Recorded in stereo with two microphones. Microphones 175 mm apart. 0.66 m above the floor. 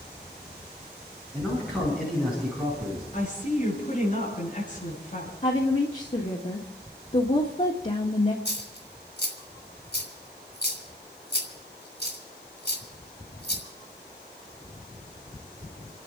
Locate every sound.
1.3 s a man speaking: 5° right (ahead or behind), 5.5 m
3.1 s a woman speaking: 45° left (ahead or behind), 8.5 m
5.4 s a woman speaking: 40° left (ahead or behind), 1.6 m
8.4 s a dropped coin: 75° left (ahead or behind), 3 m